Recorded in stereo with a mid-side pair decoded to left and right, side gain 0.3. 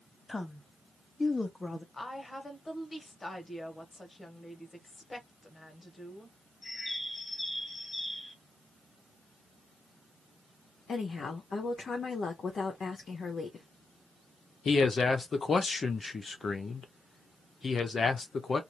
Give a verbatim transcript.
Come, you look rather... I haven't the least idea what such young ladies expect a man to do. Anyhow, I will try my luck without asking her leave. He has asked the question, she screamed. He has asked the question.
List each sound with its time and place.
0.3 s a woman speaking: 30° left, 0.8 m
1.9 s a woman speaking: 35° left, 1.3 m
6.6 s a bird: 35° left, 1.4 m
10.9 s a woman speaking: 65° left, 0.8 m
14.7 s a man speaking: 60° left, 0.7 m